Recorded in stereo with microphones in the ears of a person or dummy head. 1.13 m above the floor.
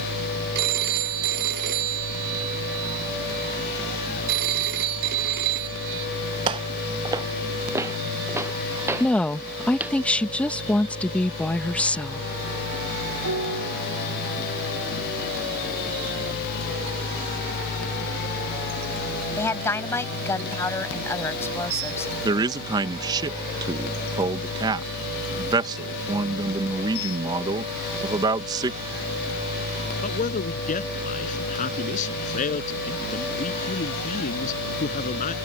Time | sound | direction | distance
0.6 | a phone ringing | 60° right (ahead or behind) | ?
6.5 | footsteps | 30° right (ahead or behind) | ?
9.0 | a woman speaking | 5° left (ahead or behind) | ?
13.2 | a piano | 80° right | ?
19.4 | a woman speaking | 15° left (ahead or behind) | ?
22.2 | a man speaking | 20° right (ahead or behind) | ?
30.0 | a man speaking | 45° left (ahead or behind) | ?